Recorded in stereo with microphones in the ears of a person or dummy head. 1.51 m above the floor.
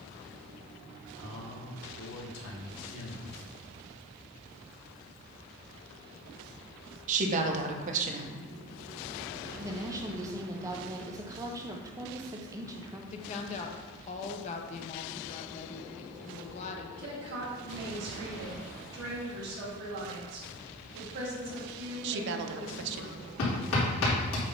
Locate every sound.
1.1 s a man speaking: 85° left, 2.0 m
7.1 s a woman speaking: 45° right (ahead or behind), 0.9 m
9.6 s a woman speaking: 20° right (ahead or behind), 1.1 m
13.1 s a woman speaking: 40° left (ahead or behind), 1.0 m
17.0 s a woman speaking: 60° right (ahead or behind), 3.5 m
22.0 s a woman speaking: 65° right (ahead or behind), 0.6 m
23.4 s hammering: 80° left, 3 m